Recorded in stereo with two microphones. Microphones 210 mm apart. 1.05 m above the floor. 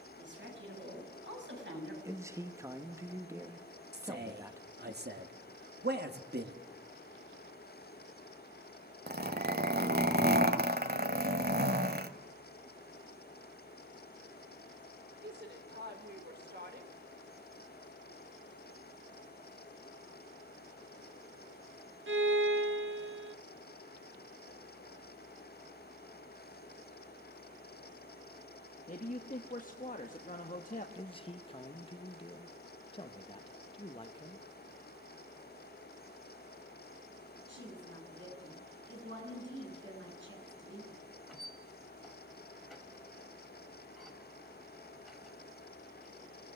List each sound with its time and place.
0.2 s a woman speaking: 65° right (ahead or behind), 7.5 m
2.0 s a man speaking: 15° right (ahead or behind), 1.3 m
3.9 s a man speaking: 55° right (ahead or behind), 1.8 m
9.1 s a zipper: 50° right (ahead or behind), 1.4 m
15.2 s a woman speaking: 55° right (ahead or behind), 3.5 m
22.1 s a violin: 75° right (ahead or behind), 1.3 m
28.9 s a man speaking: 40° left (ahead or behind), 1.3 m
30.9 s a man speaking: 25° left (ahead or behind), 1.0 m
37.5 s a woman speaking: 70° right (ahead or behind), 10 m
41.3 s a squeak: centre (ahead or behind), 3.5 m